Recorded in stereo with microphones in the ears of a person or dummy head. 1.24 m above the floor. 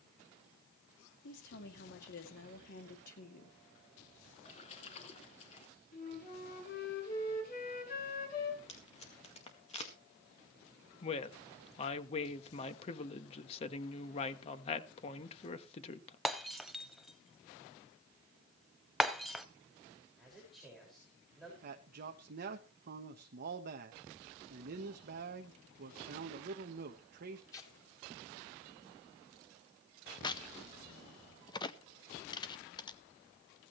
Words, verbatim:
Please tell me how much it is and I will hand it to you. Well, I waived my privilege of setting you right on that point for a fitter time. Has a chance. At Jock's neck hung a small bag, and in this bag was found a little note traced.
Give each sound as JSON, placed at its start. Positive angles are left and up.
{"t": 1.2, "sound": "a woman speaking", "side_deg": 55, "distance_m": 2.5}
{"t": 4.5, "sound": "a splash", "side_deg": 40, "distance_m": 3.0}
{"t": 5.9, "sound": "a flute", "side_deg": 55, "distance_m": 5.5}
{"t": 8.7, "sound": "tape being pulled", "side_deg": 30, "distance_m": 1.9}
{"t": 11.0, "sound": "a woman speaking", "side_deg": 35, "distance_m": 1.3}
{"t": 16.2, "sound": "breaking glass", "side_deg": 0, "distance_m": 1.2}
{"t": 20.2, "sound": "a man speaking", "side_deg": 0, "distance_m": 5.5}
{"t": 21.6, "sound": "a man speaking", "side_deg": -50, "distance_m": 1.2}
{"t": 27.5, "sound": "tearing paper", "side_deg": 20, "distance_m": 3.5}
{"t": 30.2, "sound": "a crack", "side_deg": 20, "distance_m": 0.6}